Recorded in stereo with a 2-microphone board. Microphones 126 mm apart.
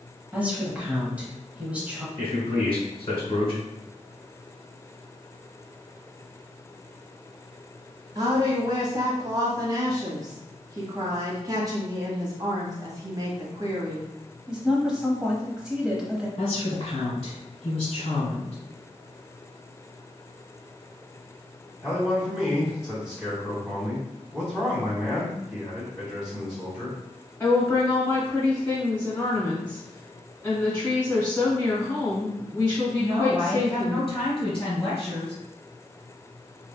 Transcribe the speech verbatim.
As for the Count, he was charmed. "If you please," said Scrooge. "How do you wear sackcloth and ashes?" he cried, catching me in his arms as he made the query. His number somewhat exceeded. As for the Count, he was charmed. "Hally one for me," said the Scarecrow calmly. "What's wrong, my man?" he added, addressing the soldier. "I will bring all my pretty things and ornaments. And the trees are so near home, we shall be no, quite I safe." "No, I have no time to attend lectures."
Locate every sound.
0.3 s a woman speaking: 10° right (ahead or behind), 1.0 m
2.2 s a man speaking: 30° left (ahead or behind), 1.7 m
8.2 s a woman speaking: 30° right (ahead or behind), 1.0 m
14.5 s a woman speaking: 5° right (ahead or behind), 1.0 m
16.4 s a woman speaking: 50° left (ahead or behind), 1.5 m
21.8 s a man speaking: 5° right (ahead or behind), 1.9 m
27.4 s a woman speaking: 20° left (ahead or behind), 0.9 m
33.0 s a woman speaking: 40° left (ahead or behind), 2.0 m